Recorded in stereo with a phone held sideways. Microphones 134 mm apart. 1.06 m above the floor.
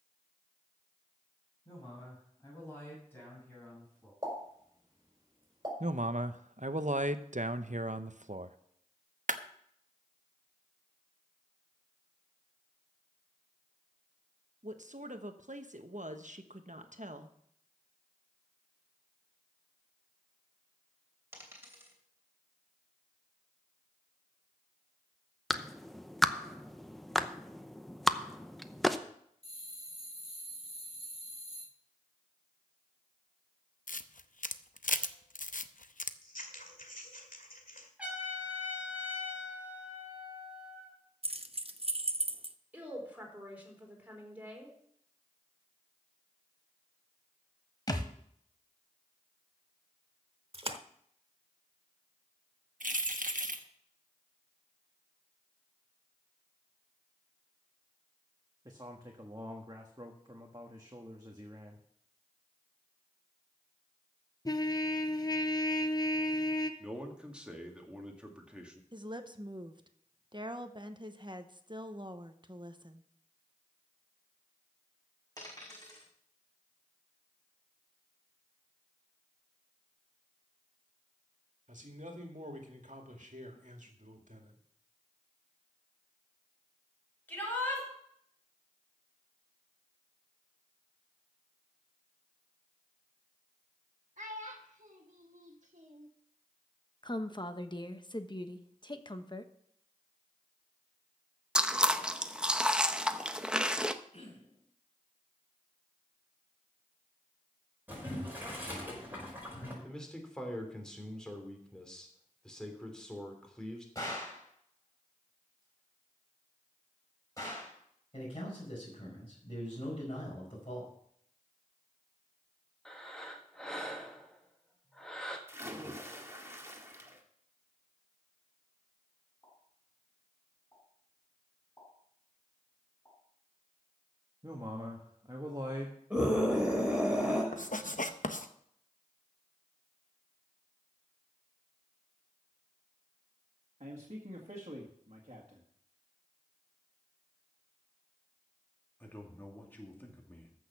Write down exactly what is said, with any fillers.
No, Mama, I will lie down here on the floor. No, Mama, I will lie down here on the floor. What sort of a place it was she could not tell. Ill preparation for the coming day. I saw him take a long grass rope from about his shoulders as he ran. No one can say that one interpretation. His lips moved. Daryl bent his head still lower to listen. I see nothing more we can accomplish here, answered the lieutenant. Get off! I actually need to. Come, father dear, said Beauty. Take comfort. The mystic fire consumes our weakness. The sacred sword cleaves. In accounts of this occurrence, there is no denial of the fall. No, Mama, I will lie. I am speaking officially, my captain. I don't know what you will think of me.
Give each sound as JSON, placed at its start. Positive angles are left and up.
{"t": 1.6, "sound": "a man speaking", "side_deg": 35, "distance_m": 6.0}
{"t": 4.2, "sound": "a pop", "side_deg": -30, "distance_m": 4.5}
{"t": 5.8, "sound": "a man speaking", "side_deg": -65, "distance_m": 0.7}
{"t": 9.3, "sound": "a clap", "side_deg": -70, "distance_m": 0.8}
{"t": 14.6, "sound": "a woman speaking", "side_deg": -65, "distance_m": 1.1}
{"t": 21.3, "sound": "a dropped coin", "side_deg": -15, "distance_m": 3.0}
{"t": 25.5, "sound": "a clap", "side_deg": 0, "distance_m": 0.7}
{"t": 29.4, "sound": "a bell", "side_deg": 40, "distance_m": 2.0}
{"t": 33.9, "sound": "a camera shutter", "side_deg": 75, "distance_m": 0.6}
{"t": 36.2, "sound": "scissors", "side_deg": 80, "distance_m": 2.0}
{"t": 38.0, "sound": "a trumpet", "side_deg": -5, "distance_m": 7.5}
{"t": 41.2, "sound": "keys jangling", "side_deg": -45, "distance_m": 0.7}
{"t": 42.7, "sound": "a woman speaking", "side_deg": -10, "distance_m": 4.0}
{"t": 47.9, "sound": "a thud", "side_deg": 30, "distance_m": 1.2}
{"t": 50.5, "sound": "a splash", "side_deg": -45, "distance_m": 0.9}
{"t": 52.8, "sound": "keys jangling", "side_deg": -80, "distance_m": 1.2}
{"t": 58.6, "sound": "a man speaking", "side_deg": -30, "distance_m": 1.4}
{"t": 64.5, "sound": "a trumpet", "side_deg": 30, "distance_m": 0.8}
{"t": 66.8, "sound": "a man speaking", "side_deg": -5, "distance_m": 2.0}
{"t": 68.9, "sound": "a woman speaking", "side_deg": -35, "distance_m": 0.9}
{"t": 75.4, "sound": "a dropped coin", "side_deg": 25, "distance_m": 6.5}
{"t": 81.7, "sound": "a man speaking", "side_deg": -70, "distance_m": 2.0}
{"t": 87.3, "sound": "a shout", "side_deg": 15, "distance_m": 6.0}
{"t": 94.2, "sound": "a child speaking", "side_deg": -60, "distance_m": 1.4}
{"t": 97.0, "sound": "a woman speaking", "side_deg": 35, "distance_m": 1.0}
{"t": 101.5, "sound": "chewing", "side_deg": -5, "distance_m": 0.7}
{"t": 104.1, "sound": "throat clearing", "side_deg": 45, "distance_m": 4.5}
{"t": 107.9, "sound": "boiling", "side_deg": -15, "distance_m": 5.5}
{"t": 109.8, "sound": "a man speaking", "side_deg": 5, "distance_m": 3.0}
{"t": 114.0, "sound": "a gunshot", "side_deg": 20, "distance_m": 7.0}
{"t": 118.1, "sound": "a man speaking", "side_deg": 45, "distance_m": 4.5}
{"t": 122.8, "sound": "breathing", "side_deg": 5, "distance_m": 1.6}
{"t": 125.5, "sound": "a splash", "side_deg": -20, "distance_m": 1.7}
{"t": 129.4, "sound": "a pop", "side_deg": 25, "distance_m": 6.0}
{"t": 134.4, "sound": "a man speaking", "side_deg": -30, "distance_m": 1.7}
{"t": 136.1, "sound": "a scream", "side_deg": -10, "distance_m": 5.5}
{"t": 137.5, "sound": "writing", "side_deg": 70, "distance_m": 0.9}
{"t": 143.8, "sound": "a man speaking", "side_deg": -55, "distance_m": 2.0}
{"t": 149.0, "sound": "a man speaking", "side_deg": 15, "distance_m": 2.5}